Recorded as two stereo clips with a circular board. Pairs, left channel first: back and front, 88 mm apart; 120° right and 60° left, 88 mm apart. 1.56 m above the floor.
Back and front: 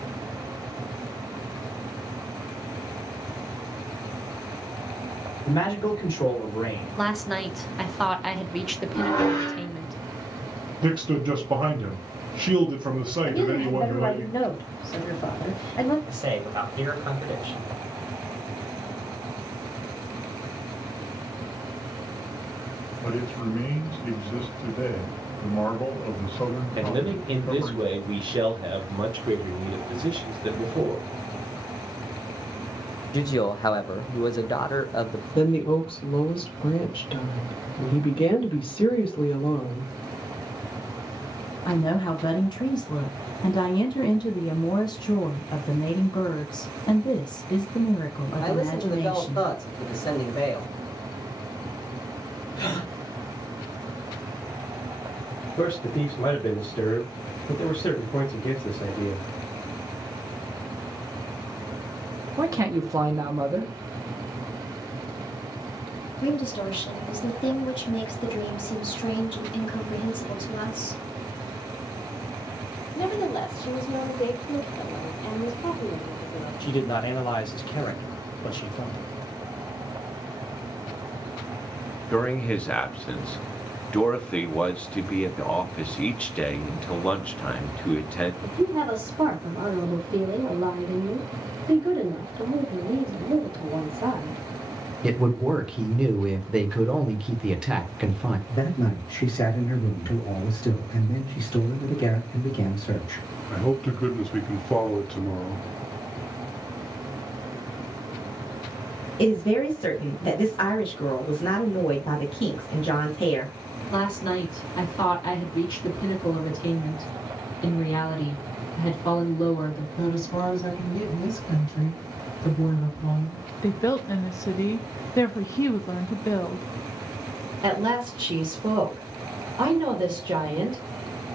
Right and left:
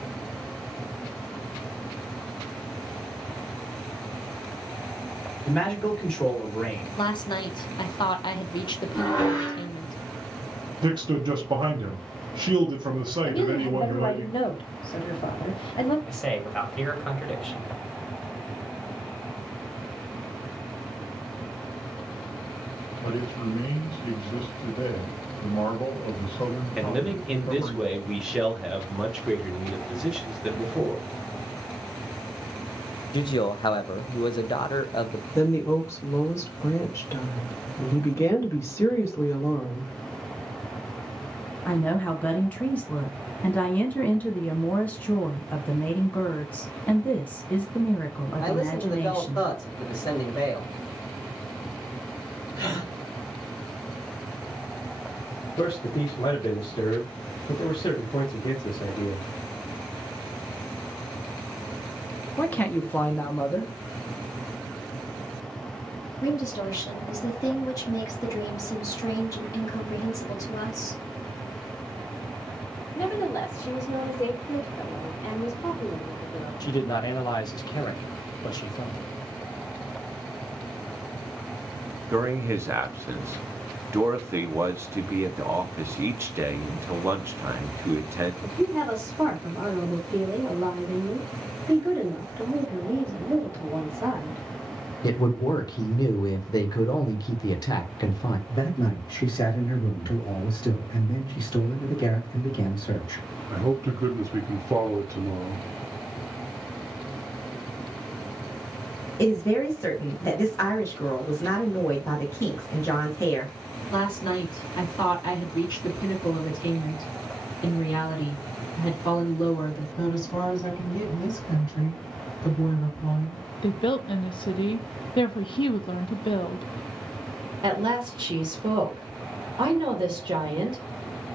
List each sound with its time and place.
5.5 s a man speaking: 165° left, 2.5 m
7.0 s a woman speaking: 90° right, 0.7 m
8.9 s dishes clattering: 160° right, 3 m
10.8 s a man speaking: 25° left, 0.8 m
13.3 s a woman speaking: 135° right, 0.9 m
16.1 s a man speaking: 35° right, 1.4 m
23.0 s a man speaking: 135° right, 1.3 m
26.8 s a man speaking: 20° right, 1.1 m
33.1 s a man speaking: 145° right, 0.5 m
35.4 s a woman speaking: 175° right, 1.2 m
41.6 s a woman speaking: 170° left, 0.7 m
48.4 s a man speaking: 160° right, 2.5 m
52.6 s a gasp: 160° right, 3 m
55.6 s a man speaking: 150° right, 1.1 m
62.4 s a man speaking: 50° right, 0.6 m
66.2 s a woman speaking: 170° right, 1.6 m
73.0 s a woman speaking: 175° right, 2.5 m
76.6 s a man speaking: 155° right, 0.7 m
82.1 s a man speaking: 110° left, 0.6 m
88.4 s a woman speaking: straight ahead, 1.9 m
95.0 s a man speaking: 80° right, 0.8 m
98.5 s a man speaking: 155° right, 1.8 m
103.5 s a man speaking: 100° left, 0.7 m
109.2 s a woman speaking: 175° right, 1.1 m
113.9 s a woman speaking: 155° right, 2.5 m
120.0 s a woman speaking: 160° right, 3 m
123.6 s a woman speaking: 130° right, 0.6 m
127.6 s a woman speaking: 30° left, 1.3 m